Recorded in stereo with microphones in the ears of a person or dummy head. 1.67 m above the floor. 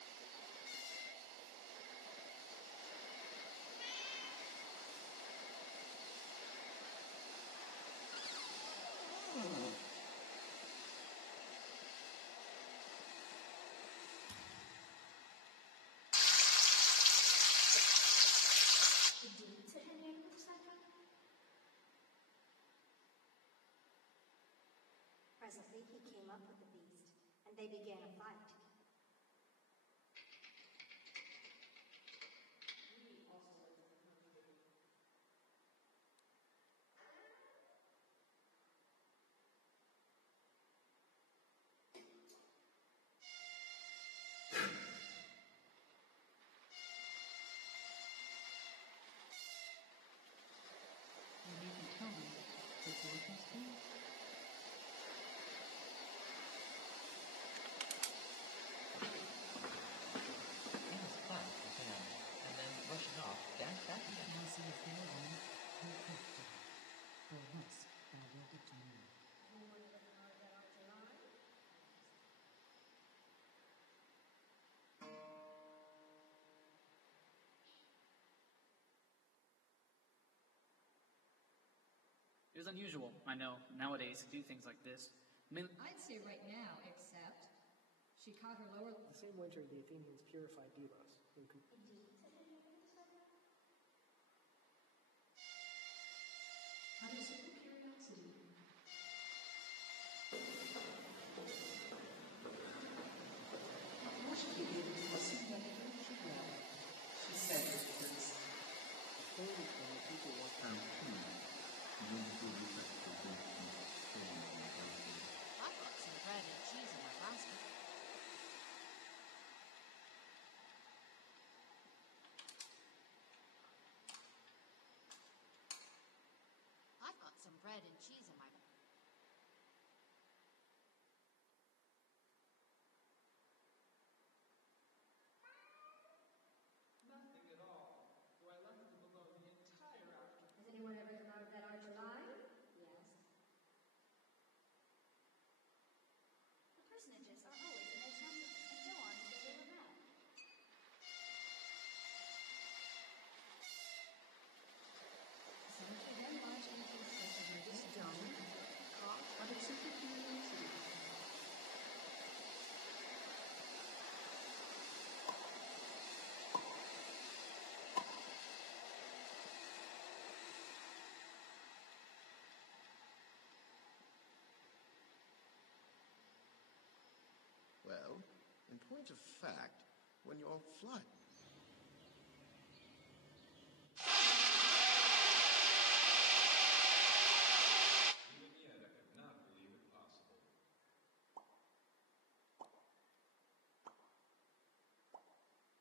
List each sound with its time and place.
3.7 s a cat meowing: 25° left (ahead or behind), 3.5 m
8.1 s a cupboard door: 35° left (ahead or behind), 0.6 m
14.3 s a thud: 15° left (ahead or behind), 8 m
16.1 s frying: 50° left (ahead or behind), 0.9 m
19.2 s a woman speaking: 70° left (ahead or behind), 6 m
25.4 s a woman speaking: centre (ahead or behind), 5 m
30.2 s typing on a keyboard: 80° left, 5 m
32.9 s a woman speaking: 55° left (ahead or behind), 6.5 m
37.0 s a squeak: 75° left (ahead or behind), 3.5 m
41.9 s a splash: 50° left (ahead or behind), 2 m
44.5 s breathing: 60° left (ahead or behind), 2 m
51.4 s a woman speaking: 10° left (ahead or behind), 2 m
57.6 s crushing: 35° right (ahead or behind), 1.0 m
58.9 s footsteps: 15° left (ahead or behind), 6.5 m; by 60.8 s 35° left (ahead or behind), 5 m
60.9 s a man speaking: 20° left (ahead or behind), 1.9 m
64.1 s a man speaking: 50° right (ahead or behind), 1.3 m
69.4 s a woman speaking: 15° right (ahead or behind), 3.5 m
75.0 s a guitar: 15° left (ahead or behind), 3.5 m
77.6 s whispering: 55° left (ahead or behind), 7.5 m
82.5 s a man speaking: 5° right (ahead or behind), 1.0 m
85.8 s a woman speaking: 35° right (ahead or behind), 2.5 m
89.0 s a man speaking: 30° right (ahead or behind), 1.1 m
91.7 s a woman speaking: 45° left (ahead or behind), 6 m
97.0 s a woman speaking: 70° left (ahead or behind), 9 m
100.3 s footsteps: 40° left (ahead or behind), 5.5 m; by 105.3 s 45° left (ahead or behind), 10 m
104.3 s a woman speaking: 45° left (ahead or behind), 8 m
107.3 s a dropped coin: 10° right (ahead or behind), 3.5 m
109.2 s a man speaking: 30° left (ahead or behind), 1.1 m
110.6 s a man speaking: 80° left, 2 m
115.6 s a woman speaking: 75° left (ahead or behind), 1.1 m
122.2 s crushing: 70° left (ahead or behind), 4 m
127.0 s a woman speaking: 85° left, 1.2 m
135.4 s a cat meowing: 45° left (ahead or behind), 6 m
137.0 s a woman speaking: 70° left (ahead or behind), 5.5 m
140.6 s a woman speaking: 10° right (ahead or behind), 3.5 m
146.8 s a woman speaking: 20° left (ahead or behind), 4.5 m
150.4 s a clink: 70° left (ahead or behind), 6 m
155.7 s a woman speaking: 60° left (ahead or behind), 1.4 m
157.7 s a woman speaking: 45° right (ahead or behind), 1.1 m
159.4 s a woman speaking: 10° left (ahead or behind), 4 m
165.3 s a pop: 60° left (ahead or behind), 2 m
177.8 s a man speaking: 70° left (ahead or behind), 0.8 m
181.1 s a bird: 10° left (ahead or behind), 4.5 m
184.0 s a scream: 10° right (ahead or behind), 0.6 m
188.2 s a man speaking: 45° left (ahead or behind), 9 m
191.4 s a pop: 30° right (ahead or behind), 1.1 m